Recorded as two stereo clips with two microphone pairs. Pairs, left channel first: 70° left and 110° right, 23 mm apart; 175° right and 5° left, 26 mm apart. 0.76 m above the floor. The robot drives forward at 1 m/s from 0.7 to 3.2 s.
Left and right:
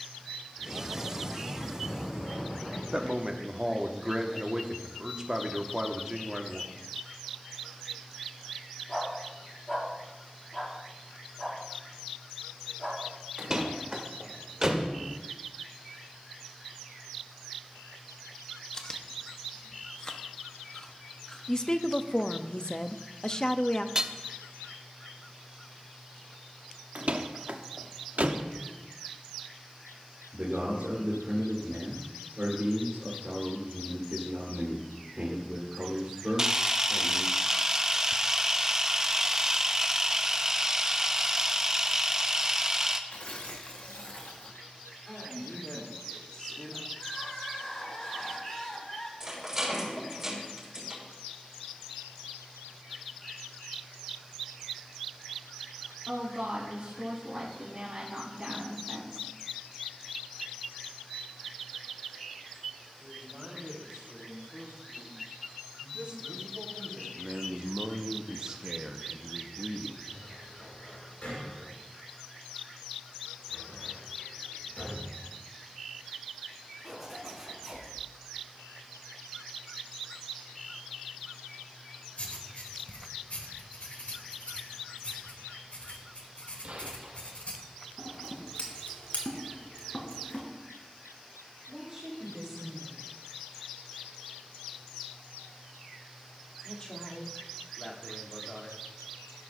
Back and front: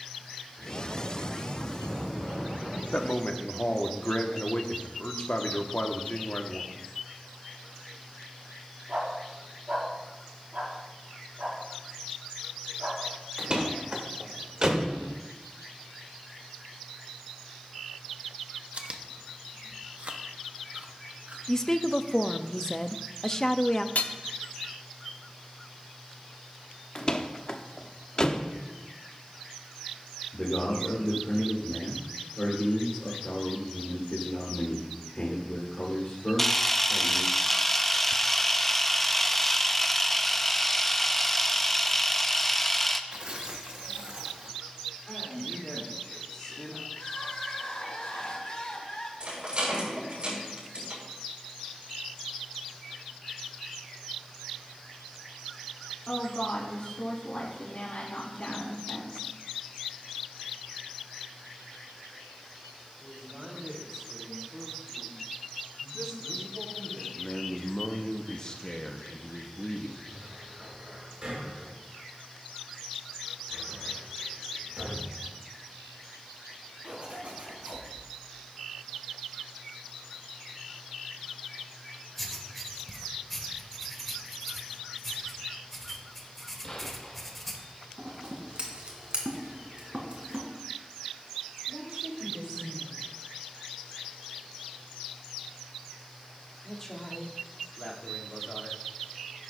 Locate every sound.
0.6 s snoring: 105° left, 6 m; by 2.8 s 125° left, 7 m
2.9 s a man speaking: 170° right, 1.1 m
8.9 s a dog barking: 5° right, 5.5 m
13.4 s a door slam: 45° right, 1.8 m
18.7 s chewing: 15° left, 0.9 m
21.5 s a woman speaking: 125° left, 0.6 m
23.9 s hammering: 175° right, 0.7 m
26.9 s a door slam: 115° right, 0.8 m
30.3 s a man speaking: 140° right, 3 m
36.4 s a camera shutter: 110° right, 0.6 m
43.1 s tearing paper: 45° left, 1.2 m
45.0 s a man speaking: 115° left, 2.5 m
46.9 s crying: 130° left, 2.5 m
49.2 s a rattle: 40° right, 6.5 m
56.1 s a woman speaking: 160° right, 2 m
63.0 s a man speaking: 60° right, 4 m
67.2 s a man speaking: 135° right, 0.9 m
70.1 s a cupboard door: 55° left, 6.5 m
76.8 s a zipper: 30° right, 4.5 m
82.2 s writing: 100° left, 1.5 m
86.6 s a gunshot: 110° right, 2.5 m
88.0 s scissors: 55° left, 2.5 m
91.7 s a woman speaking: 40° right, 3.5 m
96.6 s a man speaking: 115° left, 2.5 m